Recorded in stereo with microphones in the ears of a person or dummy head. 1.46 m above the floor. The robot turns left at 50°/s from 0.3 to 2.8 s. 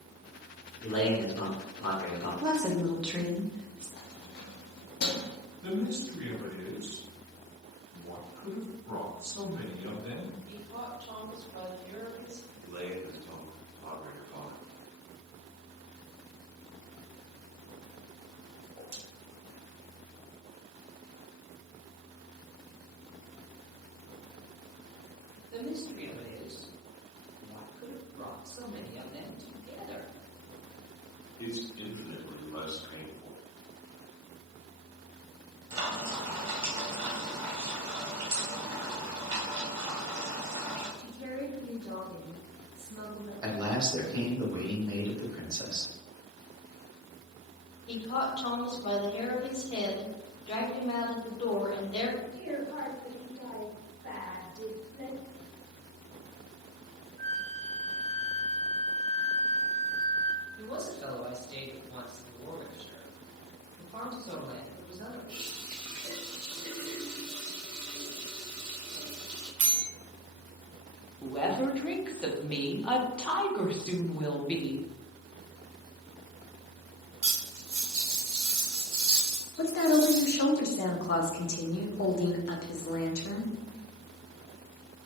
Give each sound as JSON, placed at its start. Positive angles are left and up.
{"t": 0.8, "sound": "a man speaking", "azimuth_deg": 155, "distance_m": 1.0}
{"t": 2.4, "sound": "a woman speaking", "side_deg": -30, "distance_m": 0.7}
{"t": 4.0, "sound": "keys jangling", "side_deg": 55, "distance_m": 0.6}
{"t": 5.6, "sound": "a man speaking", "side_deg": -65, "distance_m": 1.5}
{"t": 10.5, "sound": "a woman speaking", "side_deg": -45, "distance_m": 1.6}
{"t": 12.6, "sound": "a man speaking", "side_deg": -55, "distance_m": 1.4}
{"t": 18.6, "sound": "a whoosh", "side_deg": -75, "distance_m": 1.9}
{"t": 25.5, "sound": "a man speaking", "side_deg": -40, "distance_m": 1.2}
{"t": 31.4, "sound": "a man speaking", "side_deg": 20, "distance_m": 0.8}
{"t": 35.7, "sound": "frying", "side_deg": -30, "distance_m": 1.9}
{"t": 41.0, "sound": "a woman speaking", "side_deg": -80, "distance_m": 1.9}
{"t": 43.4, "sound": "a man speaking", "side_deg": -25, "distance_m": 1.4}
{"t": 47.9, "sound": "a woman speaking", "side_deg": 35, "distance_m": 0.9}
{"t": 52.3, "sound": "a woman speaking", "side_deg": -80, "distance_m": 1.8}
{"t": 57.2, "sound": "a flute", "side_deg": -45, "distance_m": 0.7}
{"t": 60.6, "sound": "a man speaking", "side_deg": -30, "distance_m": 1.8}
{"t": 65.3, "sound": "a running tap", "side_deg": -30, "distance_m": 1.5}
{"t": 69.6, "sound": "a bell", "side_deg": -45, "distance_m": 0.9}
{"t": 71.2, "sound": "a woman speaking", "side_deg": 10, "distance_m": 0.7}
{"t": 77.2, "sound": "cutlery clinking", "side_deg": -60, "distance_m": 1.4}
{"t": 79.6, "sound": "a woman speaking", "side_deg": 60, "distance_m": 0.6}